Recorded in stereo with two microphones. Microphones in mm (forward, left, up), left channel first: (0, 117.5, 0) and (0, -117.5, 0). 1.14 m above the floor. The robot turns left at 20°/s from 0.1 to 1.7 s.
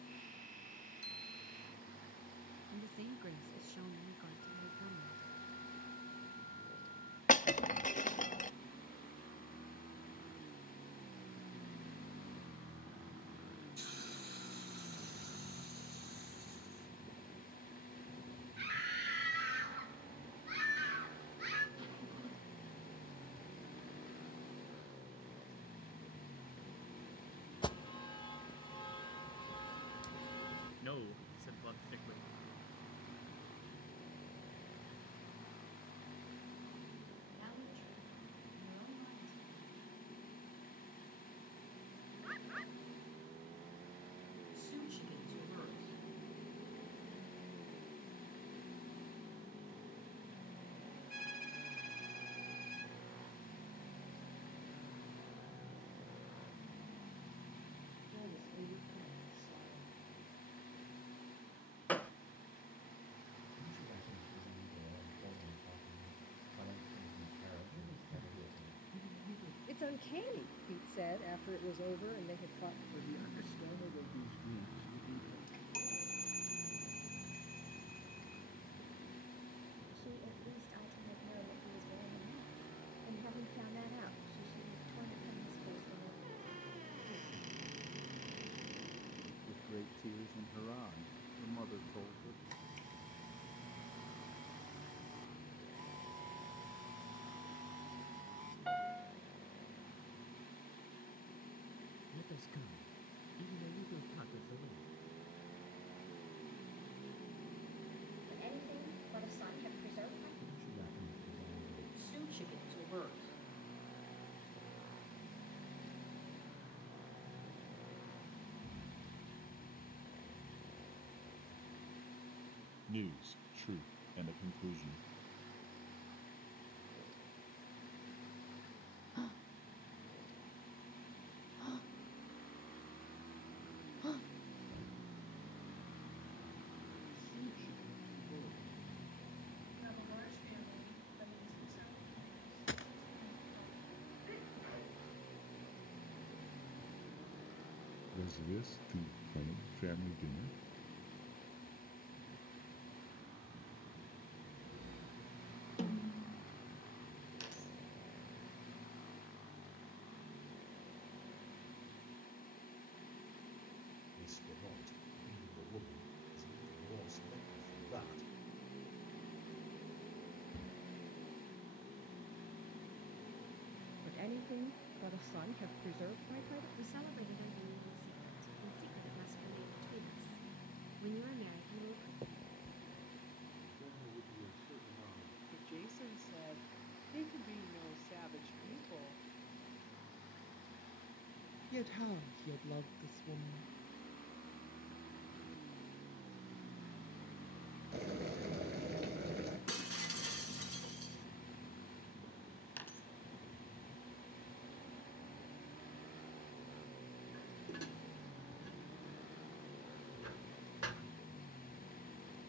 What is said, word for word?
And the same grace is shown in regard to their coming. No, said Gluck thickly. Now Richard, in your own mind. Soon she came to hers. All was overcome with sorrow. It's uncanny, Pete said after it was over and they had fought. For the understanding of these dreams, we need help. She at least ought to have known that he was very unhappy. And having found that out, she should have torn it from his face immediately. With great tears in her eyes, her mother told her. Let us come, eating a little part of the way. Would anything but a son have preserved her? Soon she came to hers. News, truth, and a conclusion. You have a large family, but it is exciting news. Was this the planned family dinner? Miss Beaumont, being a woman, is a little more selective than that. Would anything but a son have preserved my title? We celebrated our union in secret. In secret it must remain between us. When you are married, we will approve. Then there would be a certain amount of... But Jason said they could be no savage people. Yet how he had loved this woman.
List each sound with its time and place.
1.0 s a bicycle bell: 70° right (ahead or behind), 2 m; by 1.8 s 80° right, 2 m
2.7 s a woman speaking: 85° right, 0.6 m
4.4 s a flute: 35° right (ahead or behind), 7 m
7.3 s breaking glass: 30° left (ahead or behind), 0.6 m
13.8 s a hiss: 40° right (ahead or behind), 4 m
18.6 s a scream: 45° right (ahead or behind), 4.5 m
21.8 s a zipper: 20° right (ahead or behind), 8 m
27.6 s an alarm: 20° left (ahead or behind), 0.7 m
30.8 s a man speaking: 65° left (ahead or behind), 0.6 m
37.4 s a woman speaking: 85° right, 9.5 m
42.2 s a bird: 5° right (ahead or behind), 0.6 m
44.5 s a man speaking: 80° right, 8 m
51.1 s a violin: 40° right (ahead or behind), 9 m
58.1 s a woman speaking: 50° right (ahead or behind), 4.5 m
61.9 s a gunshot: 5° left (ahead or behind), 0.9 m
63.6 s a man speaking: 50° right (ahead or behind), 5 m
67.7 s a man speaking: 65° right (ahead or behind), 8 m
69.7 s a woman speaking: 35° left (ahead or behind), 1.0 m
72.9 s a man speaking: 70° left (ahead or behind), 1.9 m
75.5 s a chime: 35° left (ahead or behind), 1.3 m
80.0 s a woman speaking: 45° right (ahead or behind), 2.5 m
86.2 s a squeak: 35° right (ahead or behind), 1.2 m
89.5 s a man speaking: 15° left (ahead or behind), 0.6 m
92.5 s a camera shutter: 35° right (ahead or behind), 3 m
98.7 s a piano: 5° left (ahead or behind), 0.6 m
102.1 s a man speaking: 70° left (ahead or behind), 0.8 m
108.3 s a woman speaking: 45° right (ahead or behind), 6 m
110.4 s a man speaking: 45° right (ahead or behind), 5.5 m
111.9 s a man speaking: 5° right (ahead or behind), 5.5 m
118.6 s an explosion: 65° right (ahead or behind), 9 m
122.9 s a man speaking: 25° right (ahead or behind), 0.7 m
129.2 s a gasp: 15° left (ahead or behind), 0.8 m
134.7 s knocking: 50° right (ahead or behind), 5.5 m
137.1 s a man speaking: 35° left (ahead or behind), 2.0 m
139.6 s a woman speaking: 55° right (ahead or behind), 9 m
142.7 s a gunshot: 55° left (ahead or behind), 0.5 m
144.3 s a sneeze: 55° right (ahead or behind), 2.5 m
148.1 s a man speaking: 40° left (ahead or behind), 1.0 m
154.4 s a whoosh: 75° right (ahead or behind), 8 m
155.8 s a snare drum: 30° left (ahead or behind), 1.8 m
157.4 s a dropped coin: 85° right, 5 m
164.2 s a man speaking: 15° left (ahead or behind), 4.5 m
170.5 s a cupboard door: 90° left, 1.4 m
174.0 s a woman speaking: 45° right (ahead or behind), 0.6 m
176.8 s a woman speaking: 70° right (ahead or behind), 1.2 m
182.2 s a finger snap: 25° right (ahead or behind), 0.6 m
183.7 s a man speaking: 15° right (ahead or behind), 3.5 m
185.5 s a woman speaking: 5° left (ahead or behind), 1.8 m
191.7 s a woman speaking: 50° left (ahead or behind), 0.6 m
197.9 s boiling: 45° right (ahead or behind), 4.5 m
199.7 s breaking glass: 70° left (ahead or behind), 2.5 m
202.8 s a dropped coin: 10° left (ahead or behind), 1.2 m
207.3 s dishes clattering: 75° right (ahead or behind), 3 m